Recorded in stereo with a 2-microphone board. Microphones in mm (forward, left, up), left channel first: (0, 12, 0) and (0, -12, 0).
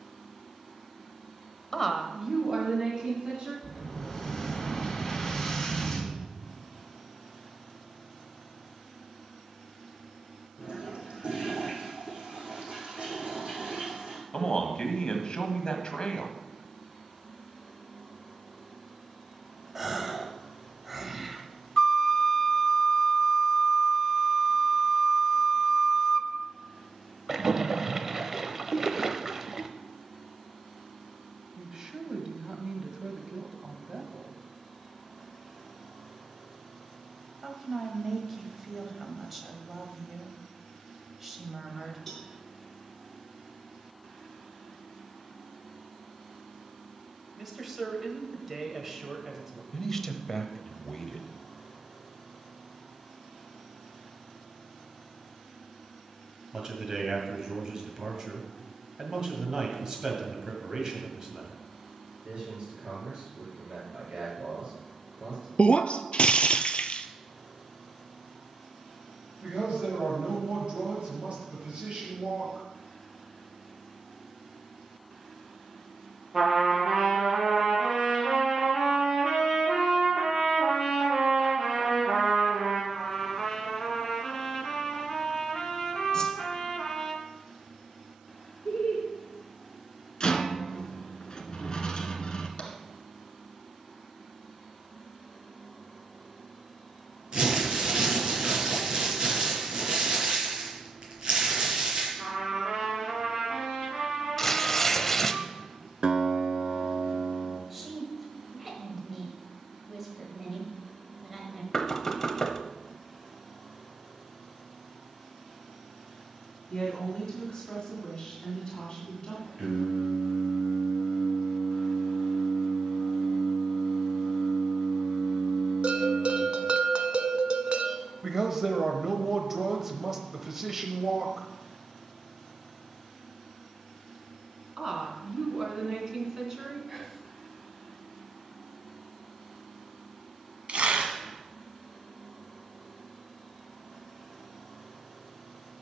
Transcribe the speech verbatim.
You are the nineteenth century. Come on, kitty, and show me that trail. You surely do not mean to throw the guilt on Bethel. How can I make you feel how much I love you? She murmured. Mister Sir, isn't the day as short as it's long? Then he stepped back and waited. Much of the day after George's departure, and much of the night was spent in the preparation of this letter. Additions to Congress, which were met by gag laws, Whoops! Because there are no more drugs, must the physician walk? Whispered Minnie, but I never. He had only to express a wish, and Natasha would jump on him. Because there are no more drugs, must the physician walk? Ah, you are the nineteenth century?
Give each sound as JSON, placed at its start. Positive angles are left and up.
{"t": 1.7, "sound": "a woman speaking", "side_deg": 20, "distance_m": 0.9}
{"t": 3.6, "sound": "an explosion", "side_deg": 15, "distance_m": 3.0}
{"t": 10.6, "sound": "a toilet flushing", "side_deg": -55, "distance_m": 5.0}
{"t": 14.3, "sound": "a man speaking", "side_deg": 45, "distance_m": 1.5}
{"t": 19.8, "sound": "a gasp", "side_deg": -10, "distance_m": 0.9}
{"t": 21.8, "sound": "a flute", "side_deg": 20, "distance_m": 0.6}
{"t": 27.3, "sound": "a splash", "side_deg": -20, "distance_m": 0.7}
{"t": 31.6, "sound": "a woman speaking", "side_deg": -30, "distance_m": 1.3}
{"t": 37.4, "sound": "a woman speaking", "side_deg": -10, "distance_m": 1.4}
{"t": 42.1, "sound": "a cowbell", "side_deg": 10, "distance_m": 2.5}
{"t": 47.4, "sound": "a man speaking", "side_deg": -15, "distance_m": 1.6}
{"t": 49.7, "sound": "a man speaking", "side_deg": 15, "distance_m": 0.9}
{"t": 56.5, "sound": "a man speaking", "side_deg": -30, "distance_m": 1.8}
{"t": 62.2, "sound": "a man speaking", "side_deg": -40, "distance_m": 6.0}
{"t": 65.6, "sound": "breaking glass", "side_deg": 55, "distance_m": 0.5}
{"t": 69.4, "sound": "a man speaking", "side_deg": -55, "distance_m": 5.5}
{"t": 76.3, "sound": "a trumpet", "side_deg": -20, "distance_m": 3.5}
{"t": 82.9, "sound": "a trumpet", "side_deg": 5, "distance_m": 2.0}
{"t": 86.1, "sound": "a whoosh", "side_deg": 25, "distance_m": 1.0}
{"t": 88.7, "sound": "laughter", "side_deg": 35, "distance_m": 2.5}
{"t": 90.2, "sound": "a rattle", "side_deg": 35, "distance_m": 1.2}
{"t": 92.6, "sound": "tapping", "side_deg": 50, "distance_m": 1.8}
{"t": 97.3, "sound": "crumpling", "side_deg": -40, "distance_m": 4.5}
{"t": 102.2, "sound": "a trumpet", "side_deg": -30, "distance_m": 3.5}
{"t": 104.4, "sound": "tearing paper", "side_deg": 15, "distance_m": 0.6}
{"t": 106.0, "sound": "a guitar", "side_deg": -40, "distance_m": 0.8}
{"t": 107.7, "sound": "a woman speaking", "side_deg": -5, "distance_m": 1.5}
{"t": 111.7, "sound": "knocking", "side_deg": 20, "distance_m": 1.0}
{"t": 116.7, "sound": "a woman speaking", "side_deg": 30, "distance_m": 2.0}
{"t": 119.6, "sound": "singing", "side_deg": -45, "distance_m": 4.0}
{"t": 125.8, "sound": "a bell", "side_deg": -55, "distance_m": 0.9}
{"t": 128.2, "sound": "a man speaking", "side_deg": -15, "distance_m": 0.9}
{"t": 134.8, "sound": "a woman speaking", "side_deg": -25, "distance_m": 2.5}
{"t": 136.9, "sound": "whispering", "side_deg": -10, "distance_m": 2.5}
{"t": 140.7, "sound": "tearing paper", "side_deg": -65, "distance_m": 1.2}